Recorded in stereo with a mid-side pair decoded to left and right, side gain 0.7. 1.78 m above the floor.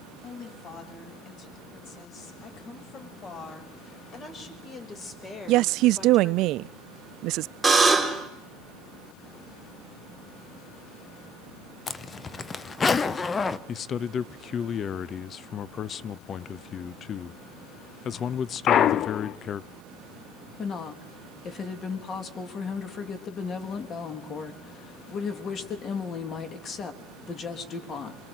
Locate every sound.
0.2 s a woman speaking: 45° left, 9 m; by 6.5 s 25° left, 5 m
5.5 s a woman speaking: 55° right, 0.5 m
7.6 s a buzzer: 5° right, 4 m
11.9 s a zipper: 25° left, 1.0 m
13.7 s a man speaking: 40° left, 0.8 m
18.7 s a clunk: 45° left, 0.7 m
20.6 s a woman speaking: 35° left, 3.5 m